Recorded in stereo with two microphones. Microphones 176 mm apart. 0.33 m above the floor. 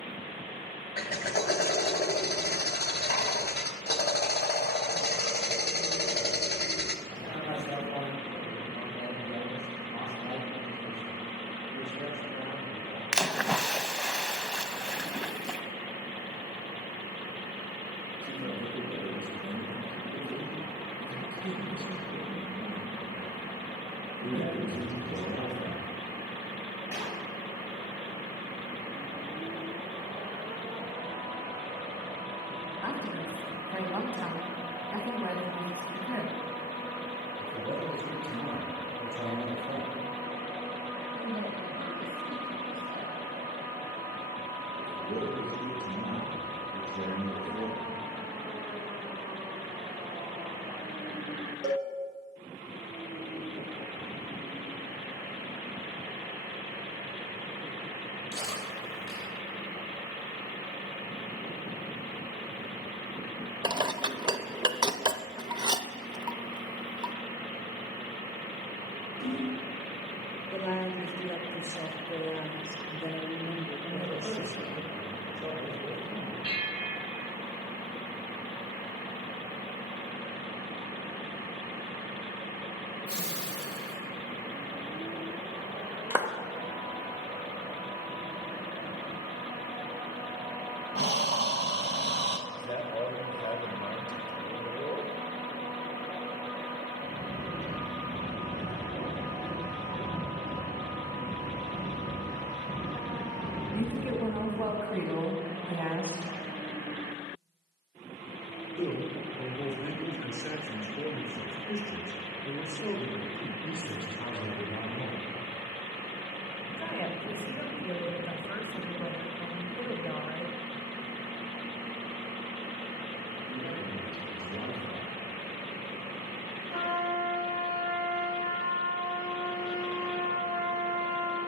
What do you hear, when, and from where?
1.0 s a drill: 70° left (ahead or behind), 0.7 m
7.1 s a man speaking: 75° right (ahead or behind), 6 m
13.1 s a splash: 5° right (ahead or behind), 0.6 m
18.2 s a man speaking: 80° right, 5.5 m
24.2 s a man speaking: 50° right (ahead or behind), 4 m
26.9 s a clap: 10° right (ahead or behind), 5.5 m
32.8 s a woman speaking: 10° right (ahead or behind), 2 m
37.4 s a man speaking: 35° right (ahead or behind), 1.9 m
41.1 s a woman speaking: 50° right (ahead or behind), 2 m
44.8 s a man speaking: 75° right (ahead or behind), 4.5 m
51.6 s a cowbell: 25° right (ahead or behind), 4 m
58.3 s cutlery clinking: 70° right (ahead or behind), 5 m
63.6 s dishes clattering: 25° right (ahead or behind), 0.6 m
69.2 s hammering: 60° right (ahead or behind), 4 m
70.5 s a woman speaking: 15° left (ahead or behind), 0.8 m
73.8 s a man speaking: 5° right (ahead or behind), 1.6 m
76.4 s a bell: 35° left (ahead or behind), 2 m
83.1 s laughter: 5° right (ahead or behind), 5 m
86.1 s a clap: 15° right (ahead or behind), 1.2 m
91.0 s breathing: 85° right, 0.9 m
92.5 s a man speaking: 25° left (ahead or behind), 1.4 m
97.0 s snoring: 45° right (ahead or behind), 4 m
103.7 s a woman speaking: 10° right (ahead or behind), 2.5 m
108.8 s a man speaking: 15° left (ahead or behind), 1.3 m
113.6 s a man speaking: 30° left (ahead or behind), 2.5 m
116.8 s a woman speaking: 15° left (ahead or behind), 1.3 m
123.5 s a man speaking: 65° right (ahead or behind), 5.5 m
126.7 s a trumpet: 50° right (ahead or behind), 6 m